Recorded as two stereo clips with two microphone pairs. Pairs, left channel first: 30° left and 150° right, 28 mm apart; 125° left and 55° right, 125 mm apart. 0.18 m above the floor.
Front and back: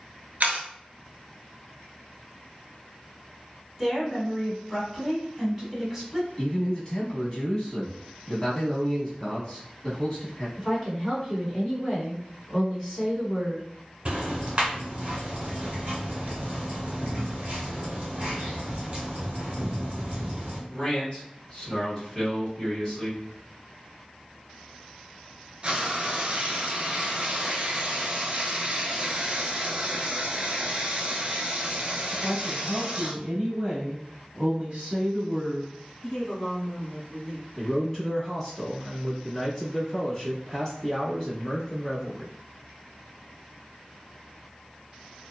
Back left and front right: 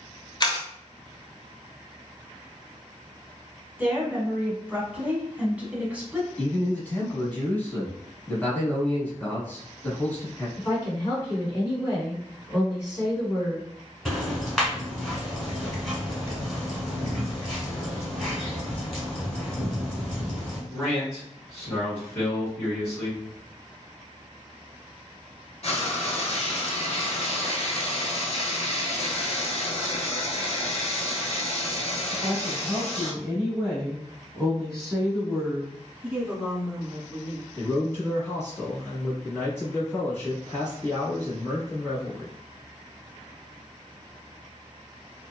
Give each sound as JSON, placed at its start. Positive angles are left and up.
{"t": 0.4, "sound": "a camera shutter", "azimuth_deg": 180, "distance_m": 0.9}
{"t": 3.8, "sound": "a woman speaking", "azimuth_deg": -100, "distance_m": 1.0}
{"t": 6.4, "sound": "a man speaking", "azimuth_deg": 70, "distance_m": 1.0}
{"t": 10.6, "sound": "a woman speaking", "azimuth_deg": 75, "distance_m": 1.9}
{"t": 14.1, "sound": "ticking", "azimuth_deg": -150, "distance_m": 1.3}
{"t": 20.7, "sound": "a man speaking", "azimuth_deg": 65, "distance_m": 1.9}
{"t": 25.6, "sound": "frying", "azimuth_deg": 155, "distance_m": 0.6}
{"t": 32.1, "sound": "a woman speaking", "azimuth_deg": -145, "distance_m": 1.0}
{"t": 36.0, "sound": "a woman speaking", "azimuth_deg": 25, "distance_m": 1.6}
{"t": 37.6, "sound": "a man speaking", "azimuth_deg": 90, "distance_m": 1.1}